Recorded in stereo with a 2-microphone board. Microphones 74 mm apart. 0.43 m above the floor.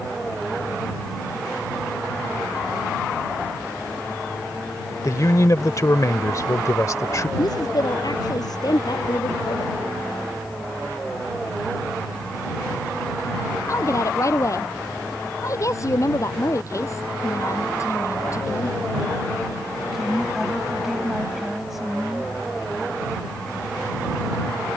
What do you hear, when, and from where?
5.0 s a man speaking: 45° left (ahead or behind)
7.4 s a woman speaking: 60° left (ahead or behind)
13.7 s a woman speaking: 45° left (ahead or behind)
19.9 s a woman speaking: 5° right (ahead or behind)